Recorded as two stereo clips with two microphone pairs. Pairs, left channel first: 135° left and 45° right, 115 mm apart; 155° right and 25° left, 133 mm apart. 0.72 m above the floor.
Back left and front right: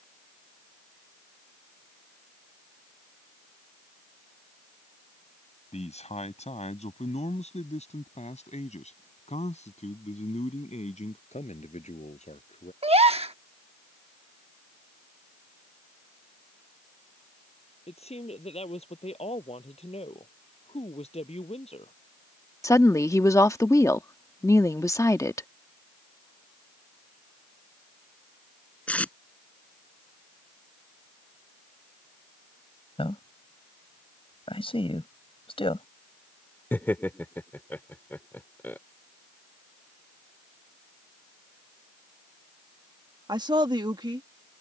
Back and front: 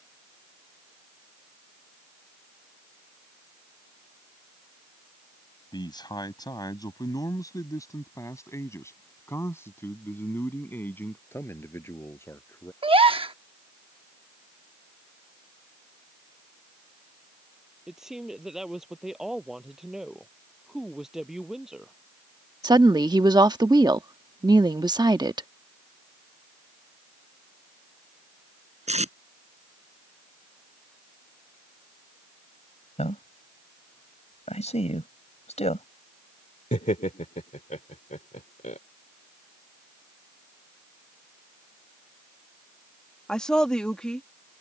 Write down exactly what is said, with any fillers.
These high tides of enormously distant past ages constitute the denuding agent. Some individuals are correct. It seemed that that was what they all wanted to know. Who was W. Windsor? Suddenly he was off the wheel, kneeling beside it. Oh, I see you. Still. I saw the Uki.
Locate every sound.
5.7 s a man speaking: 150° left; by 11.2 s 130° left
11.3 s a man speaking: 130° left
12.8 s a gasp: 20° right
17.9 s a woman speaking: 110° left
22.6 s a woman speaking: 75° left
28.9 s tape being pulled: 55° left
33.0 s a man speaking: 170° left
36.7 s laughter: 155° right
43.3 s a woman speaking: 75° right